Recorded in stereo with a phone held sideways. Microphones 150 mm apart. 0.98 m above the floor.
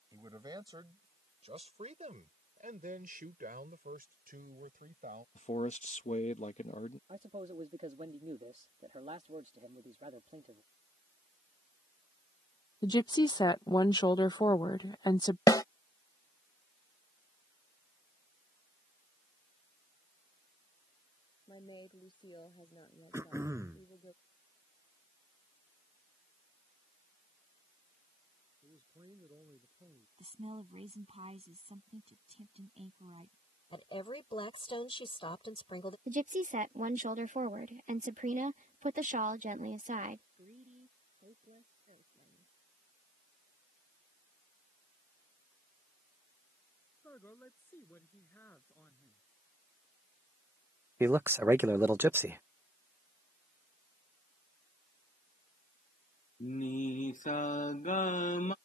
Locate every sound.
0.1 s a man speaking: 25° right (ahead or behind); by 5.2 s 70° right (ahead or behind)
5.3 s a man speaking: 50° left (ahead or behind)
7.1 s a man speaking: 50° right (ahead or behind)
12.8 s a woman speaking: 30° left (ahead or behind)
15.5 s a snare drum: 25° left (ahead or behind)
21.5 s a woman speaking: 30° left (ahead or behind)
23.1 s throat clearing: 20° right (ahead or behind)
28.6 s a man speaking: 30° right (ahead or behind)
30.2 s a woman speaking: 45° right (ahead or behind)
33.7 s a woman speaking: 35° left (ahead or behind)
36.1 s a woman speaking: 60° right (ahead or behind)
40.4 s a woman speaking: 55° right (ahead or behind)
47.0 s a man speaking: 15° left (ahead or behind)
51.0 s a man speaking: 15° right (ahead or behind)
56.4 s singing: 60° left (ahead or behind)